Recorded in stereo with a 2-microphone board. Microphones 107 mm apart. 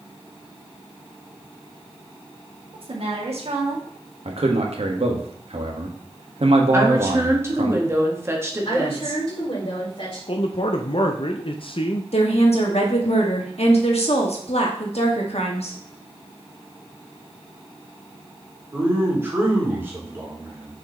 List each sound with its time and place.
2.7 s a woman speaking: 60° right (ahead or behind), 2 m; by 3.9 s 70° right (ahead or behind), 2.5 m
4.2 s a man speaking: 70° right (ahead or behind), 1.5 m
6.7 s a woman speaking: 25° right (ahead or behind), 1.5 m
8.7 s a woman speaking: 60° left (ahead or behind), 3 m
10.3 s a man speaking: 55° left (ahead or behind), 0.6 m
12.1 s a woman speaking: 75° left (ahead or behind), 1.8 m
18.7 s a man speaking: 20° right (ahead or behind), 3.5 m